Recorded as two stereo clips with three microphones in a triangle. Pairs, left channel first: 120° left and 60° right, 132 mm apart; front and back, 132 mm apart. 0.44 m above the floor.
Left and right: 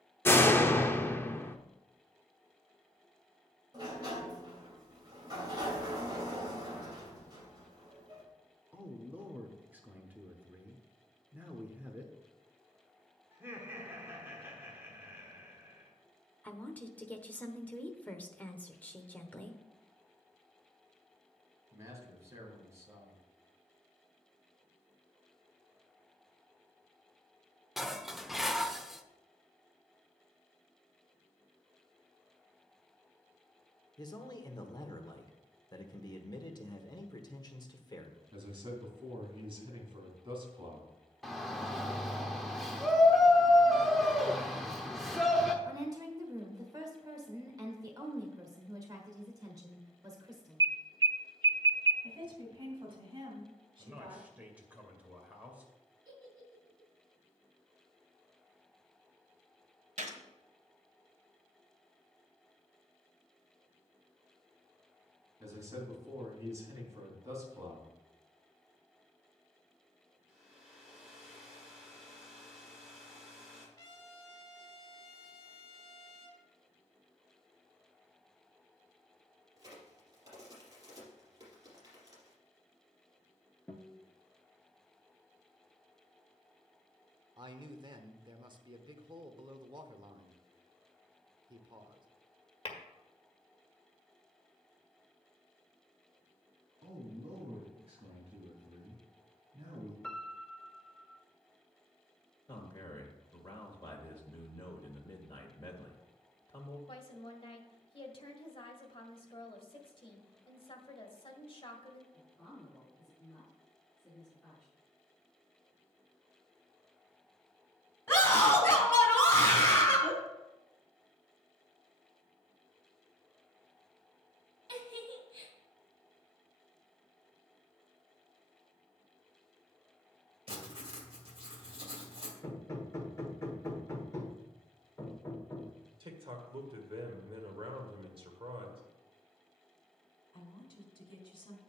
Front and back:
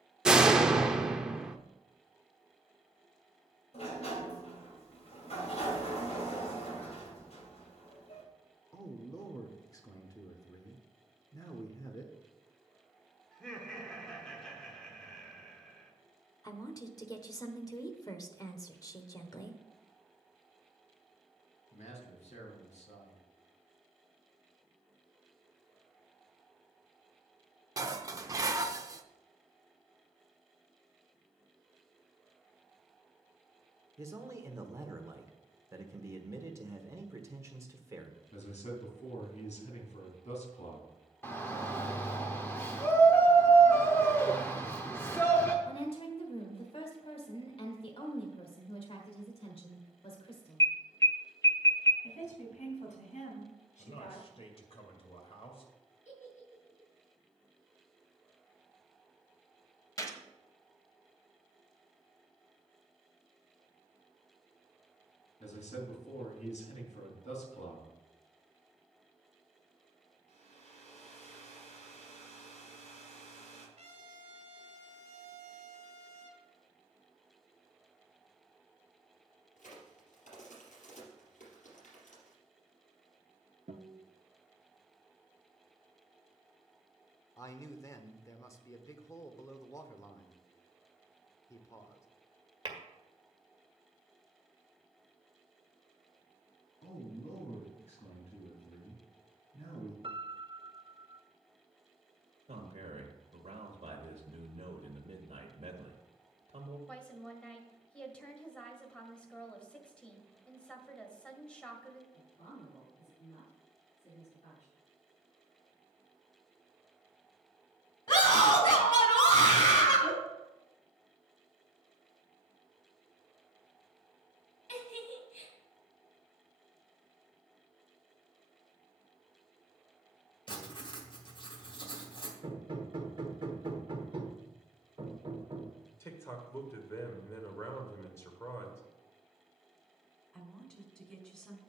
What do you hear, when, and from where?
0.2 s a door slam: 110° left, 0.6 m
3.7 s a sliding door: 10° right, 3 m
8.7 s a man speaking: straight ahead, 1.0 m
13.3 s laughter: 70° right, 1.4 m
16.4 s a woman speaking: 45° left, 1.0 m
21.7 s a man speaking: 5° left, 3 m
27.8 s dishes clattering: 145° right, 0.6 m
34.0 s a man speaking: 135° left, 1.1 m
38.3 s a man speaking: 15° right, 2.5 m
41.2 s a shout: 30° left, 0.9 m
45.6 s a woman speaking: 10° right, 1.4 m
50.6 s an alarm: 50° right, 0.8 m
52.0 s a woman speaking: 15° right, 3.5 m
53.8 s a man speaking: 15° left, 2 m
56.0 s a giggle: 5° right, 3 m
60.0 s a gunshot: 60° right, 1.3 m
65.4 s a man speaking: 5° left, 3.5 m
70.3 s a hair dryer: 25° left, 3.5 m
73.8 s a trumpet: 175° left, 1.9 m
79.6 s a crack: straight ahead, 3.5 m
83.7 s a guitar: 165° right, 1.1 m
87.4 s a man speaking: 45° right, 0.9 m
92.7 s tapping: 145° left, 1.6 m
96.8 s a man speaking: 20° right, 2.5 m
100.0 s a piano: 160° right, 0.5 m
102.5 s a man speaking: 170° left, 1.3 m
106.9 s a woman speaking: 80° left, 1.6 m
112.1 s a woman speaking: 30° left, 4 m
118.1 s a scream: 50° left, 3.5 m
124.7 s a giggle: 10° right, 1.8 m
130.5 s writing: 35° right, 2 m
132.4 s hammering: 170° left, 1.2 m
136.0 s a man speaking: 60° right, 1.7 m
140.3 s a woman speaking: 80° left, 2 m